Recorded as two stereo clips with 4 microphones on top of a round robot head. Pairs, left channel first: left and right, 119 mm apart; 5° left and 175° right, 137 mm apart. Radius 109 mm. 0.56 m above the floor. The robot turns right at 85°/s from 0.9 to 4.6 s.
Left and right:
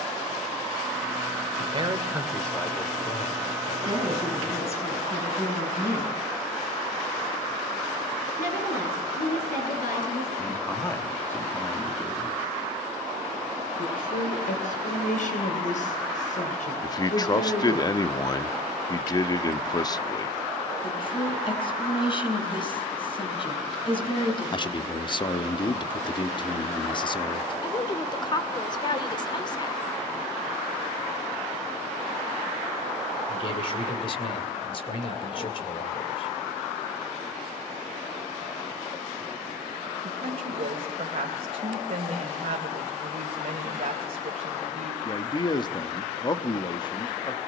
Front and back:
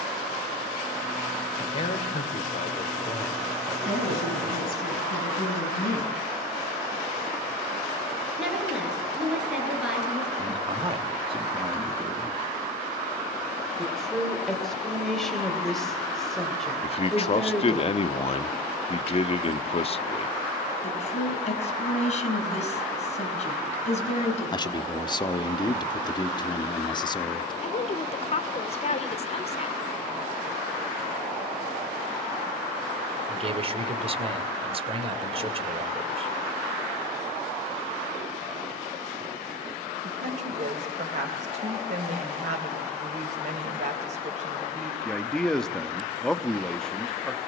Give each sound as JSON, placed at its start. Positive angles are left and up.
{"t": 1.6, "sound": "a man speaking", "azimuth_deg": -65, "distance_m": 3.0}
{"t": 3.9, "sound": "a woman speaking", "azimuth_deg": -40, "distance_m": 8.5}
{"t": 8.4, "sound": "a woman speaking", "azimuth_deg": 100, "distance_m": 9.5}
{"t": 10.4, "sound": "a man speaking", "azimuth_deg": 160, "distance_m": 1.4}
{"t": 13.8, "sound": "a woman speaking", "azimuth_deg": 95, "distance_m": 3.0}
{"t": 16.8, "sound": "a man speaking", "azimuth_deg": 40, "distance_m": 0.9}
{"t": 20.8, "sound": "a woman speaking", "azimuth_deg": 45, "distance_m": 5.0}
{"t": 24.5, "sound": "a man speaking", "azimuth_deg": 55, "distance_m": 1.4}
{"t": 27.6, "sound": "a woman speaking", "azimuth_deg": 40, "distance_m": 2.5}
{"t": 33.3, "sound": "a man speaking", "azimuth_deg": 140, "distance_m": 2.0}
{"t": 40.0, "sound": "a woman speaking", "azimuth_deg": -135, "distance_m": 3.0}
{"t": 45.0, "sound": "a man speaking", "azimuth_deg": 90, "distance_m": 1.2}